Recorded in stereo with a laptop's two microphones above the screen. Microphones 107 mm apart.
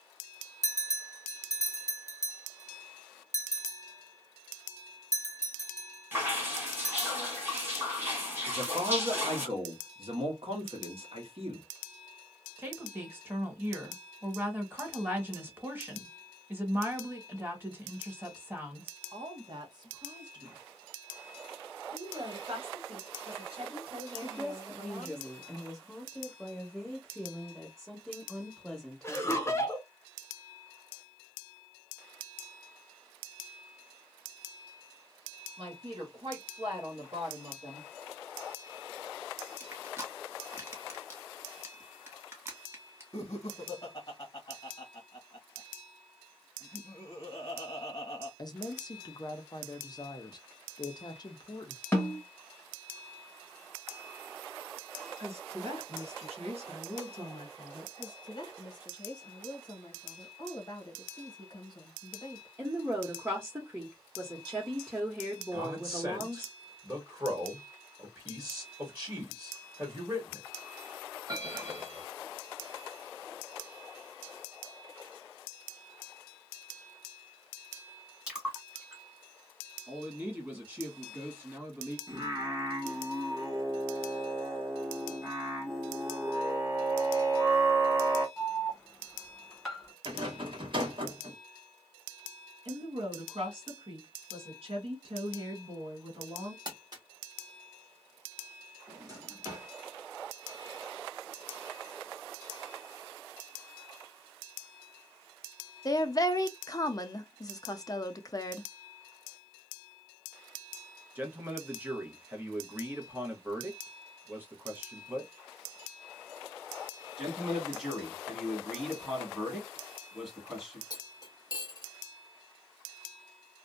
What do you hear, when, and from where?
0.6 s a bell: 30° left (ahead or behind), 0.6 m
6.1 s dripping: 20° right (ahead or behind), 1.1 m
8.5 s a man speaking: 65° right (ahead or behind), 0.9 m
12.6 s a woman speaking: 15° right (ahead or behind), 1.4 m
19.1 s a woman speaking: 40° right (ahead or behind), 0.8 m
21.9 s a woman speaking: 55° right (ahead or behind), 1.4 m
24.2 s a woman speaking: centre (ahead or behind), 1.1 m
29.0 s laughter: 25° left (ahead or behind), 0.7 m
35.6 s a woman speaking: 50° right (ahead or behind), 1.0 m
39.6 s crushing: 20° right (ahead or behind), 1.5 m
43.1 s laughter: 40° left (ahead or behind), 1.2 m
48.4 s a woman speaking: 40° left (ahead or behind), 0.5 m
51.9 s a snare drum: 20° left (ahead or behind), 1.0 m
55.2 s a woman speaking: 70° right (ahead or behind), 1.3 m
58.0 s a woman speaking: 45° left (ahead or behind), 1.1 m
62.6 s a woman speaking: 20° right (ahead or behind), 1.0 m
65.5 s a man speaking: 15° right (ahead or behind), 1.2 m
71.3 s a bell: 35° right (ahead or behind), 1.2 m
78.3 s a splash: 10° right (ahead or behind), 1.3 m
79.9 s a man speaking: 20° right (ahead or behind), 1.6 m
82.1 s singing: 30° right (ahead or behind), 0.7 m
88.4 s an alarm: centre (ahead or behind), 1.3 m
90.0 s a rattle: 50° right (ahead or behind), 1.1 m
92.7 s a woman speaking: 55° right (ahead or behind), 1.5 m
96.7 s crumpling: 40° right (ahead or behind), 0.8 m
98.9 s a drawer: 35° right (ahead or behind), 1.0 m
105.8 s a woman speaking: 35° left (ahead or behind), 0.6 m
111.2 s a man speaking: 15° right (ahead or behind), 0.8 m
117.2 s a man speaking: 5° right (ahead or behind), 1.4 m
120.9 s cutlery clinking: 40° left (ahead or behind), 0.6 m